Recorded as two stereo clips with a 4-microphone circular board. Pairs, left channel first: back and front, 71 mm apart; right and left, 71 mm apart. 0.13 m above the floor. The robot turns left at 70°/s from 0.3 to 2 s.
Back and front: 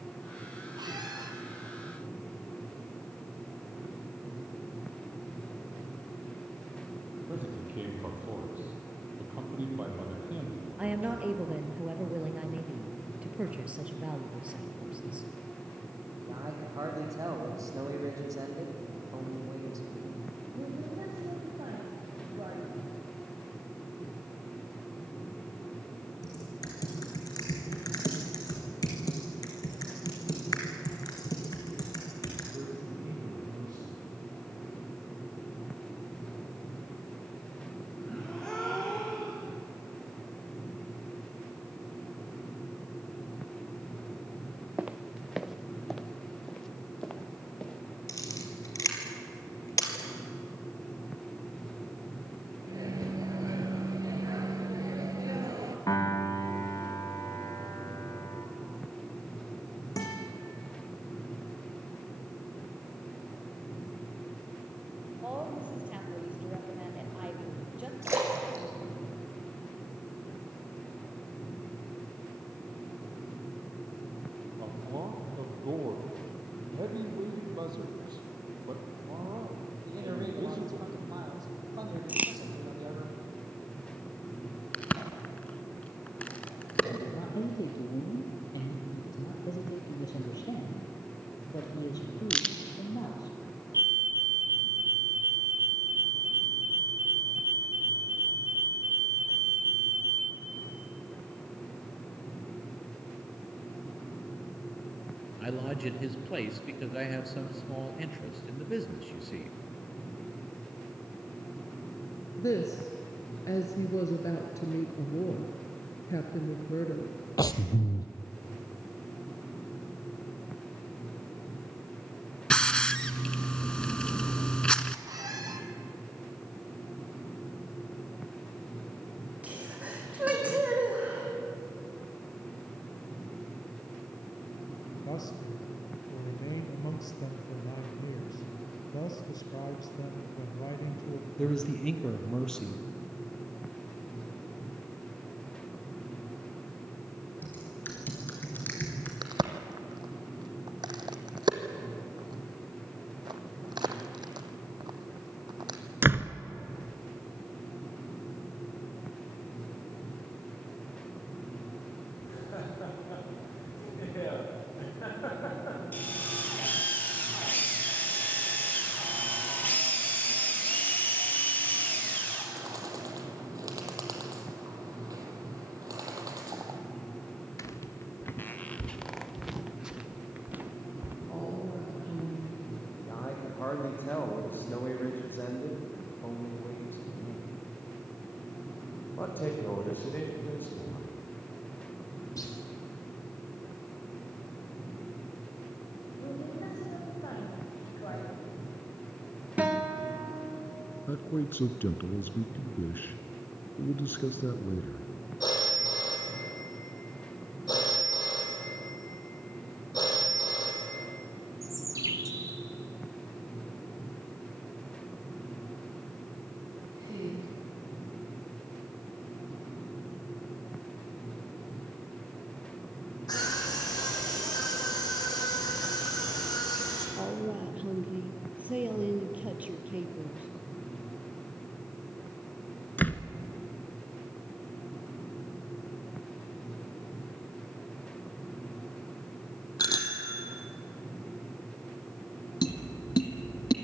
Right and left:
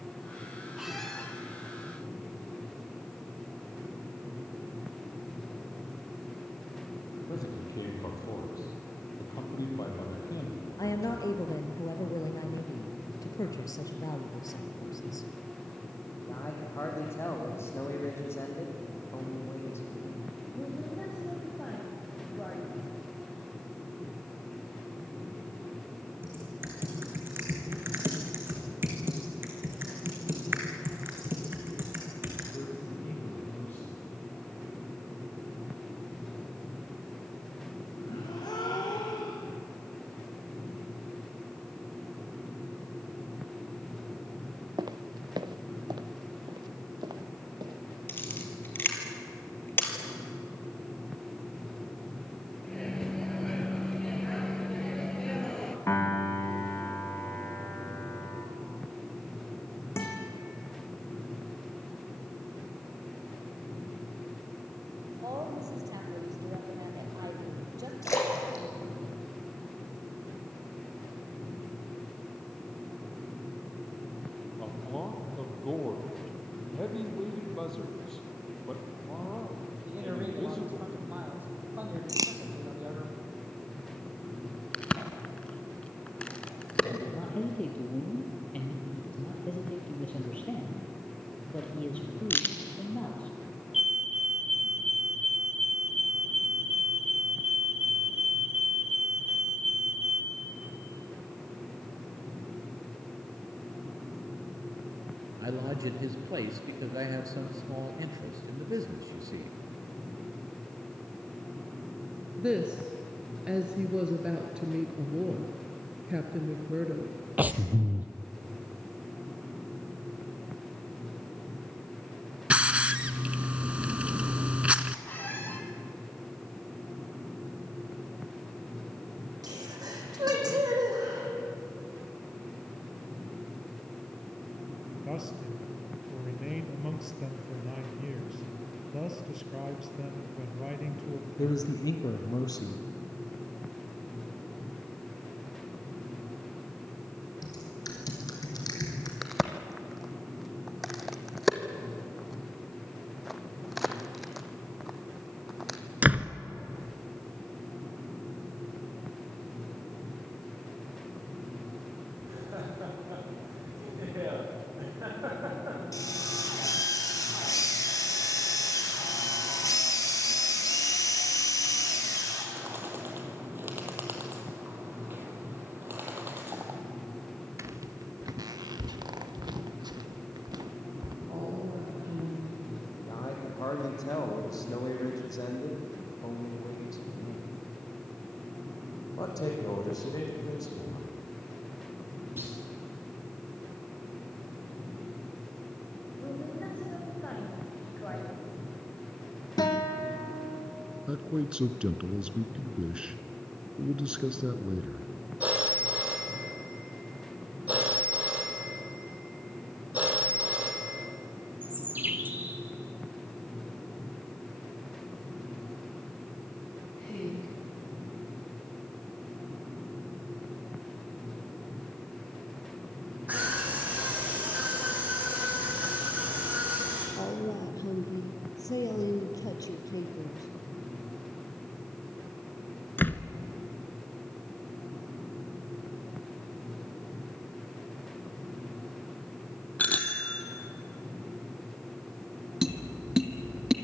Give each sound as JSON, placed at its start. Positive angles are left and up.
{"t": 0.8, "sound": "a squeak", "azimuth_deg": 10, "distance_m": 3.0}
{"t": 7.3, "sound": "a man speaking", "azimuth_deg": -65, "distance_m": 5.0}
{"t": 10.8, "sound": "a woman speaking", "azimuth_deg": -70, "distance_m": 2.5}
{"t": 16.2, "sound": "a man speaking", "azimuth_deg": -40, "distance_m": 5.0}
{"t": 20.5, "sound": "a woman speaking", "azimuth_deg": -10, "distance_m": 5.5}
{"t": 26.2, "sound": "typing on a keyboard", "azimuth_deg": 150, "distance_m": 3.0}
{"t": 32.5, "sound": "a man speaking", "azimuth_deg": -25, "distance_m": 6.0}
{"t": 38.1, "sound": "a gasp", "azimuth_deg": -100, "distance_m": 3.5}
{"t": 44.8, "sound": "footsteps", "azimuth_deg": 70, "distance_m": 0.7}
{"t": 48.1, "sound": "a camera shutter", "azimuth_deg": -145, "distance_m": 3.0}
{"t": 52.6, "sound": "a microwave", "azimuth_deg": -10, "distance_m": 1.8}
{"t": 55.9, "sound": "a piano", "azimuth_deg": -145, "distance_m": 5.5}
{"t": 60.0, "sound": "a guitar", "azimuth_deg": -140, "distance_m": 4.0}
{"t": 65.2, "sound": "a woman speaking", "azimuth_deg": 70, "distance_m": 3.5}
{"t": 68.0, "sound": "a splash", "azimuth_deg": -50, "distance_m": 5.5}
{"t": 74.6, "sound": "a man speaking", "azimuth_deg": -5, "distance_m": 4.0}
{"t": 79.8, "sound": "a man speaking", "azimuth_deg": 25, "distance_m": 4.5}
{"t": 82.1, "sound": "a crack", "azimuth_deg": 65, "distance_m": 0.8}
{"t": 84.7, "sound": "a crack", "azimuth_deg": -140, "distance_m": 1.2}
{"t": 86.9, "sound": "a man speaking", "azimuth_deg": -160, "distance_m": 3.0}
{"t": 92.3, "sound": "a crack", "azimuth_deg": -115, "distance_m": 1.7}
{"t": 93.7, "sound": "a fire alarm", "azimuth_deg": 175, "distance_m": 4.5}
{"t": 105.4, "sound": "a man speaking", "azimuth_deg": 90, "distance_m": 2.0}
{"t": 112.4, "sound": "a woman speaking", "azimuth_deg": 165, "distance_m": 1.7}
{"t": 117.4, "sound": "breathing", "azimuth_deg": 155, "distance_m": 1.3}
{"t": 122.5, "sound": "a hiss", "azimuth_deg": 125, "distance_m": 0.9}
{"t": 125.0, "sound": "a squeak", "azimuth_deg": -25, "distance_m": 2.5}
{"t": 129.4, "sound": "a sneeze", "azimuth_deg": 70, "distance_m": 6.0}
{"t": 134.9, "sound": "a man speaking", "azimuth_deg": 175, "distance_m": 2.0}
{"t": 141.4, "sound": "a man speaking", "azimuth_deg": -100, "distance_m": 2.5}
{"t": 147.4, "sound": "typing on a keyboard", "azimuth_deg": -115, "distance_m": 4.5}
{"t": 149.2, "sound": "a crack", "azimuth_deg": 0, "distance_m": 1.7}
{"t": 156.0, "sound": "a door slam", "azimuth_deg": 35, "distance_m": 1.1}
{"t": 162.2, "sound": "laughter", "azimuth_deg": 135, "distance_m": 8.5}
{"t": 165.9, "sound": "a drill", "azimuth_deg": -115, "distance_m": 3.5}
{"t": 172.6, "sound": "a bird", "azimuth_deg": 30, "distance_m": 3.0}
{"t": 177.6, "sound": "footsteps", "azimuth_deg": 135, "distance_m": 1.7}
{"t": 181.3, "sound": "a woman speaking", "azimuth_deg": 80, "distance_m": 7.0}
{"t": 183.0, "sound": "a man speaking", "azimuth_deg": -120, "distance_m": 5.0}
{"t": 189.2, "sound": "a man speaking", "azimuth_deg": -115, "distance_m": 6.0}
{"t": 192.4, "sound": "a clunk", "azimuth_deg": 145, "distance_m": 4.0}
{"t": 196.2, "sound": "a woman speaking", "azimuth_deg": -160, "distance_m": 8.5}
{"t": 199.6, "sound": "a guitar", "azimuth_deg": -70, "distance_m": 4.5}
{"t": 201.1, "sound": "a man speaking", "azimuth_deg": 155, "distance_m": 1.2}
{"t": 205.4, "sound": "a phone ringing", "azimuth_deg": 160, "distance_m": 3.0}
{"t": 211.6, "sound": "a bird", "azimuth_deg": 30, "distance_m": 1.6}
{"t": 216.9, "sound": "a woman speaking", "azimuth_deg": -45, "distance_m": 10.0}
{"t": 223.3, "sound": "a scream", "azimuth_deg": 155, "distance_m": 7.0}
{"t": 227.2, "sound": "a woman speaking", "azimuth_deg": -70, "distance_m": 2.5}
{"t": 233.0, "sound": "a door slam", "azimuth_deg": -130, "distance_m": 0.9}
{"t": 239.8, "sound": "a bicycle bell", "azimuth_deg": -155, "distance_m": 2.5}
{"t": 242.6, "sound": "tapping", "azimuth_deg": 170, "distance_m": 1.5}